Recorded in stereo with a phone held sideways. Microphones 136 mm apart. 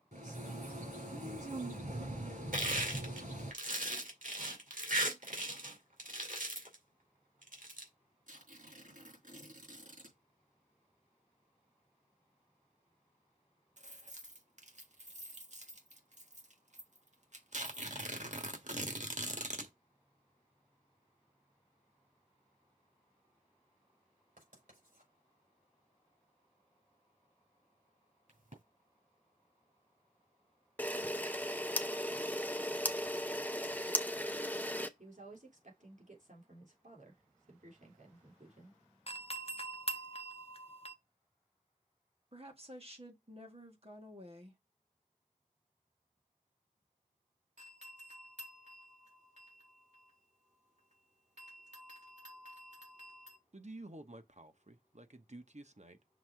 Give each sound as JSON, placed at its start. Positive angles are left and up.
{"t": 0.1, "sound": "a bird", "side_deg": -65, "distance_m": 3.5}
{"t": 2.5, "sound": "crushing", "side_deg": -75, "distance_m": 2.0}
{"t": 8.3, "sound": "tearing paper", "side_deg": -75, "distance_m": 4.5}
{"t": 13.8, "sound": "keys jangling", "side_deg": -60, "distance_m": 1.6}
{"t": 17.5, "sound": "tearing paper", "side_deg": -60, "distance_m": 1.5}
{"t": 24.4, "sound": "writing", "side_deg": -80, "distance_m": 4.5}
{"t": 28.3, "sound": "a crack", "side_deg": -70, "distance_m": 3.5}
{"t": 30.8, "sound": "a camera shutter", "side_deg": 10, "distance_m": 0.7}
{"t": 35.0, "sound": "a woman speaking", "side_deg": -65, "distance_m": 3.5}
{"t": 39.1, "sound": "a doorbell", "side_deg": 45, "distance_m": 0.8}
{"t": 42.3, "sound": "a woman speaking", "side_deg": -45, "distance_m": 1.8}
{"t": 47.6, "sound": "a doorbell", "side_deg": -60, "distance_m": 3.5}
{"t": 53.5, "sound": "a man speaking", "side_deg": -55, "distance_m": 0.8}